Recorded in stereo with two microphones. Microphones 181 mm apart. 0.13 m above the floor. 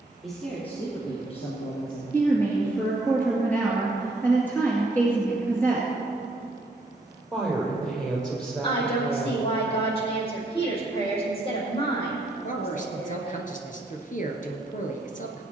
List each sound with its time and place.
0.2 s a man speaking: centre (ahead or behind), 3 m; by 2.0 s 55° left (ahead or behind), 2.5 m
2.1 s a woman speaking: 10° left (ahead or behind), 2 m
7.3 s a woman speaking: 5° left (ahead or behind), 4.5 m
8.6 s a woman speaking: 30° left (ahead or behind), 5 m
12.4 s a man speaking: 50° left (ahead or behind), 1.7 m